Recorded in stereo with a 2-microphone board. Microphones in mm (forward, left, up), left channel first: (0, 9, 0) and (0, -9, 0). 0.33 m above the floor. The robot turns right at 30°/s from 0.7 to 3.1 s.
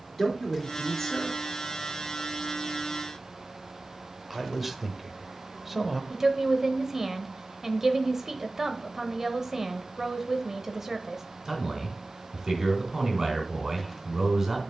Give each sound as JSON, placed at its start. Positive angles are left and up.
{"t": 0.2, "sound": "a man speaking", "side_deg": 0, "distance_m": 3.0}
{"t": 4.3, "sound": "a man speaking", "side_deg": -10, "distance_m": 0.9}
{"t": 6.1, "sound": "a woman speaking", "side_deg": -25, "distance_m": 1.0}
{"t": 11.4, "sound": "a man speaking", "side_deg": -30, "distance_m": 2.0}